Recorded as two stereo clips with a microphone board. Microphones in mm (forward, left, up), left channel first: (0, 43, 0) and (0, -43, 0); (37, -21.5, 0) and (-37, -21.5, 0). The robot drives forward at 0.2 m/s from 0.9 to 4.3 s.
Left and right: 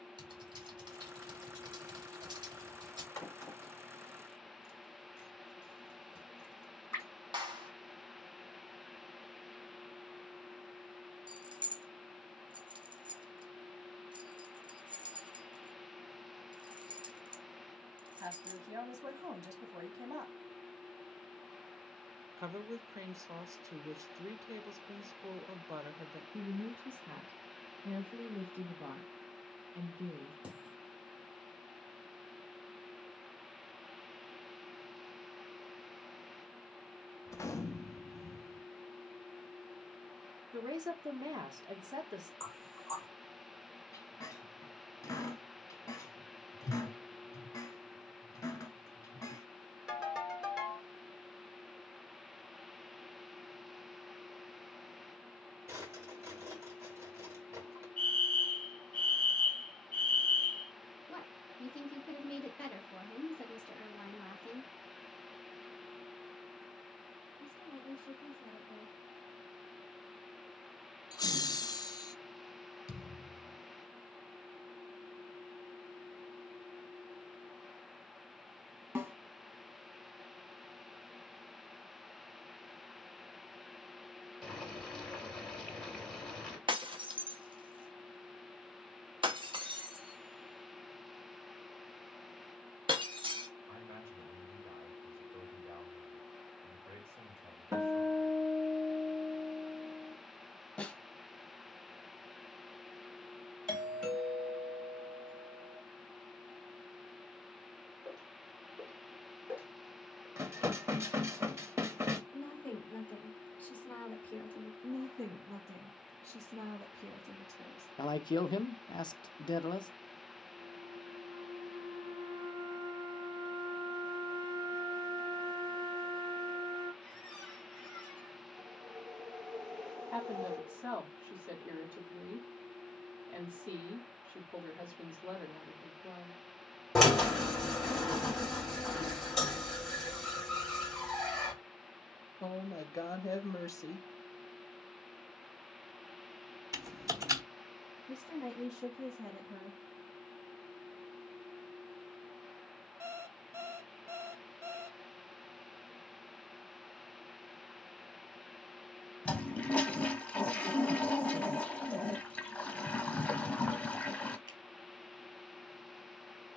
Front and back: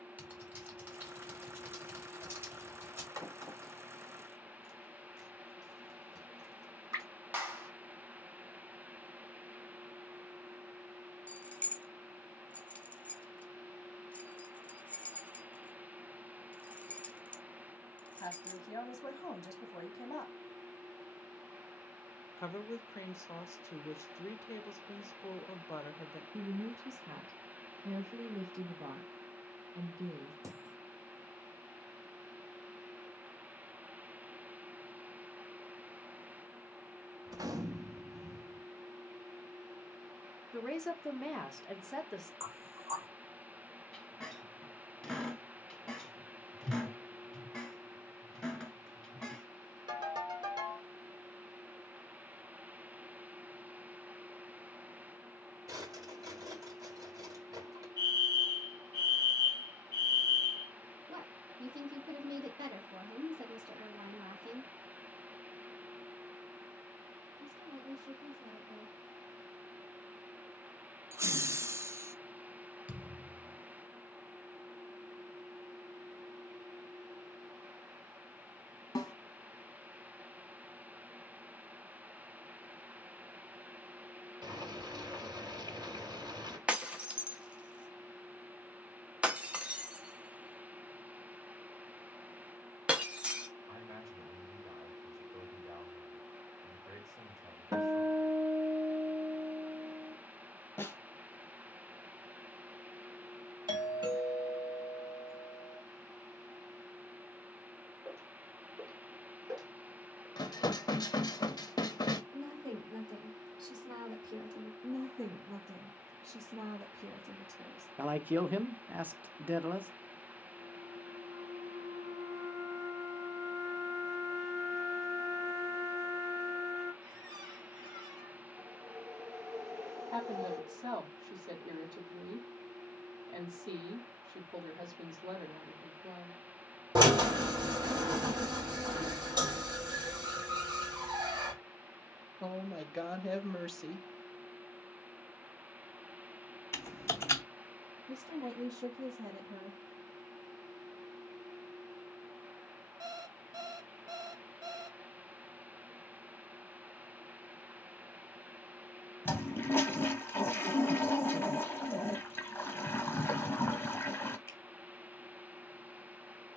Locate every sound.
0.2 s typing on a keyboard: 115° right, 2 m; by 3.1 s 125° right, 2.5 m
3.2 s a crack: 145° left, 2 m; by 7.0 s 150° left, 2.5 m
7.3 s a clap: 120° right, 1.3 m
11.3 s keys jangling: 70° right, 0.5 m
18.2 s a woman speaking: 45° right, 1.3 m
22.4 s a woman speaking: 45° right, 0.9 m
26.3 s a woman speaking: 150° right, 0.8 m
30.4 s a dropped coin: 160° right, 1.4 m
37.3 s a gunshot: 145° left, 0.6 m
40.5 s a woman speaking: 85° right, 1.1 m
42.4 s knocking: 135° left, 1.9 m
43.9 s a squeak: 80° left, 1.1 m
49.9 s a ringtone: 175° right, 2.5 m
55.7 s a drawer: 145° right, 2.5 m
58.0 s a fire alarm: 165° left, 3 m
61.1 s a woman speaking: 170° left, 0.9 m
67.4 s a woman speaking: 170° left, 1.1 m
71.1 s laughter: 130° left, 0.5 m
72.9 s a thud: 115° left, 1.3 m
79.0 s a snare drum: 30° right, 1.0 m
84.4 s boiling: 175° left, 3 m
86.7 s breaking glass: 105° right, 0.9 m
93.7 s a man speaking: 145° right, 2.5 m
97.7 s a guitar: 140° right, 1.7 m
100.8 s a snare drum: 25° left, 0.8 m
103.7 s a doorbell: 175° left, 3 m
108.0 s footsteps: 120° right, 2.5 m; by 110.3 s 175° right, 2.5 m
110.4 s dishes clattering: 30° right, 0.7 m
112.3 s a woman speaking: 160° left, 2.5 m
114.8 s a woman speaking: 135° right, 1.5 m
118.0 s a man speaking: 115° left, 0.5 m
120.5 s a flute: 130° right, 2.5 m
127.0 s a squeak: 175° left, 2.5 m
128.6 s a whoosh: 135° right, 2 m
130.1 s a woman speaking: 170° right, 2 m
136.9 s a drill: 175° left, 3 m
142.4 s a woman speaking: 80° left, 0.8 m
146.7 s typing on a keyboard: 50° right, 0.8 m
148.1 s a woman speaking: 175° right, 1.3 m
153.0 s an alarm clock: 150° right, 0.7 m
159.2 s a toilet flushing: 30° left, 0.9 m
164.5 s a finger snap: 55° right, 1.5 m